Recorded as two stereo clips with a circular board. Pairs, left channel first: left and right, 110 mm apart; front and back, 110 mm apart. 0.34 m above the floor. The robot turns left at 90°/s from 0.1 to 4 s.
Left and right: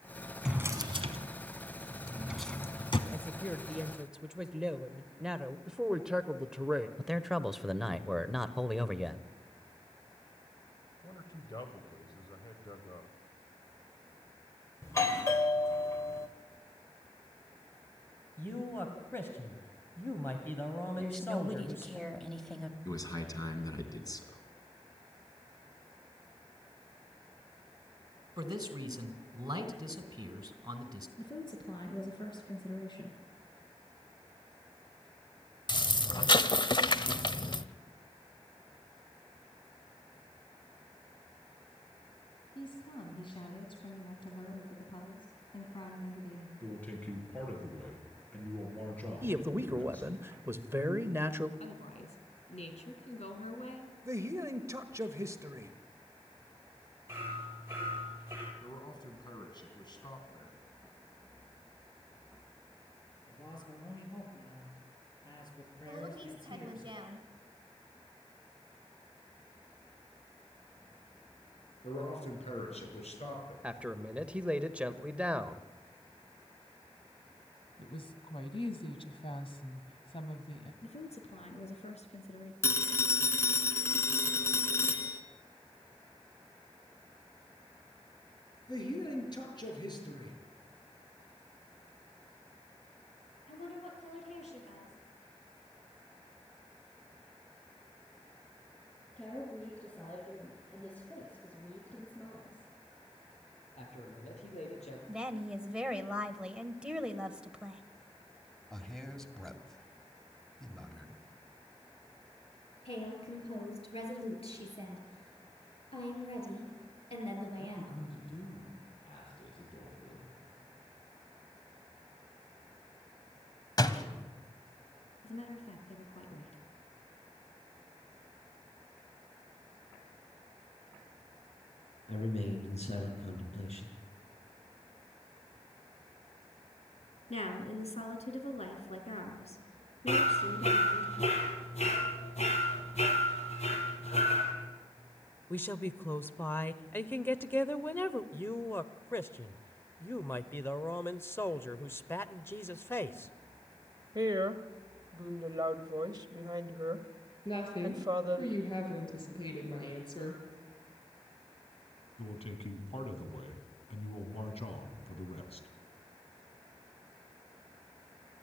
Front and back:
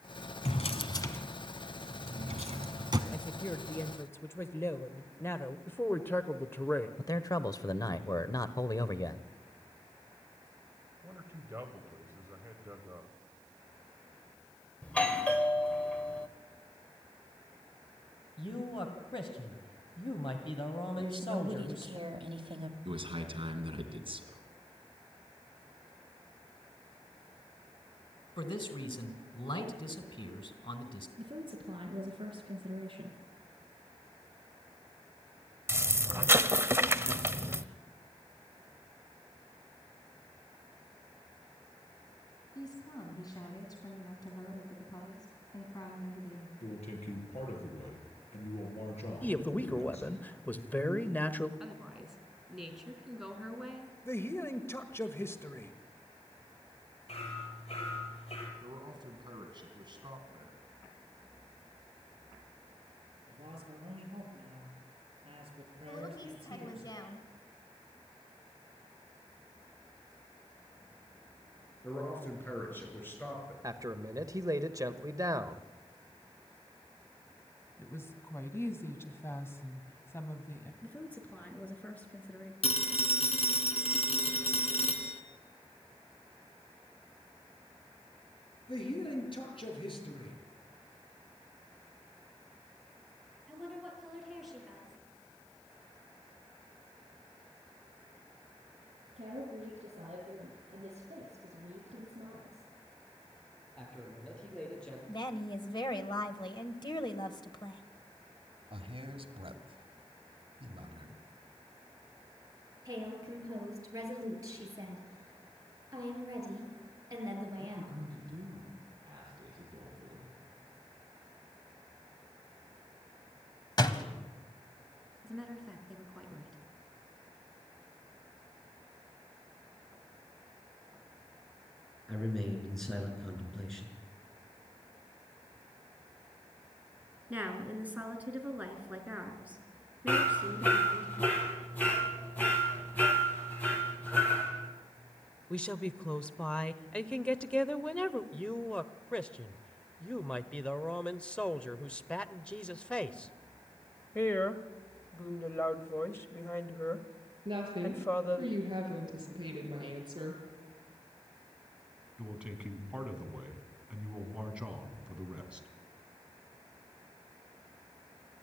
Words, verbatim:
I secured the entrance, which was low and narrow, before we tackled the terrain. But their troubles for the night were not wholly over yet. One or two doubtful places I had dug up. You are Christian. You might be the Roman soldiers. Nobody to care anything about. It was high time that I did so. For this reason, light disappears on the disc. The food supply was a first consideration. These come, the shadows from left to right over the puddles and crying over the. It will take you part of the way, and you will march on. He of the weaker weapon was very natural. Otherwise, nature can go her way. The healing touch of history. Portuguese tide went down. There were often pirates that would stop them. After a minute, he laid it gently down. It was quite easy to fasten some of the... The food supply was a first consideration. The healing touch of history. I wonder what color hair she has. Carol breathed a sigh of relief, and his face was wreathed in smiles. After a minute, he laid it gently. Then he is very lively and dearly loves to play. A hair's breadth, he murmured. Pale, composed, resolute, she said. I am ready, and led the way out. What do you do? Asked Isidore. As a matter of fact, they were quite right. I remained in silent contemplation. Now, in the solitude of a life like ours, we have We shall be close by and can get together whenever. You are Christian. You might be the Roman soldier who spat in Jesus' face. Here, boomed a loud voice behind her. Nothing, and Father, for you have anticipated my answer. It will take you part of the way, and you will march on for the rest.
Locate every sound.
0.5 s a drawer: 5° right, 1.5 m; by 3.0 s 125° left, 1.5 m
3.1 s a woman speaking: 65° left, 1.1 m; by 5.6 s 15° right, 1.1 m
5.7 s a man speaking: 15° right, 0.9 m
7.0 s a man speaking: 5° right, 0.9 m
11.0 s a man speaking: 120° left, 2 m
14.8 s a doorbell: 65° left, 2 m
18.4 s a man speaking: 25° left, 2.5 m
21.0 s a woman speaking: 175° left, 2 m
22.9 s a man speaking: 145° left, 3.5 m
28.4 s a man speaking: 35° right, 3 m
31.2 s a woman speaking: 135° left, 4.5 m
35.7 s an explosion: 120° left, 0.8 m
42.5 s a woman speaking: 50° left, 3 m
46.6 s a man speaking: 15° left, 7 m
49.2 s a man speaking: 55° right, 1.3 m
51.6 s a woman speaking: 95° left, 4 m
54.0 s a man speaking: 50° right, 1.3 m
57.1 s hammering: 20° right, 7 m
58.6 s a man speaking: 135° left, 3 m
63.3 s a man speaking: 145° left, 6.5 m
65.9 s a woman speaking: 50° right, 2.5 m
71.8 s a man speaking: 70° left, 6.5 m
73.6 s a man speaking: 160° right, 1.1 m
77.8 s a woman speaking: 65° left, 2.5 m
80.8 s a woman speaking: 75° left, 4 m
82.6 s a phone ringing: 25° left, 2 m
88.7 s a man speaking: 40° left, 6.5 m
93.5 s a woman speaking: 90° left, 7.5 m
99.2 s a woman speaking: 165° left, 9.5 m
103.8 s a man speaking: 80° left, 8.5 m
105.1 s a woman speaking: 10° right, 1.7 m
108.7 s a man speaking: 175° left, 2.5 m
112.8 s a woman speaking: 120° left, 6.5 m
117.6 s a man speaking: 125° left, 8 m
123.8 s a door slam: 45° left, 1.6 m
125.2 s a woman speaking: 90° left, 3.5 m
132.1 s a man speaking: 85° left, 6 m
137.3 s a woman speaking: 105° left, 4 m
140.1 s hammering: 75° left, 4 m
145.5 s a woman speaking: 60° left, 0.9 m
148.3 s a man speaking: 65° left, 0.9 m
154.2 s a woman speaking: 60° right, 1.4 m
157.4 s a woman speaking: 135° left, 6.5 m
162.2 s a man speaking: 100° left, 3.5 m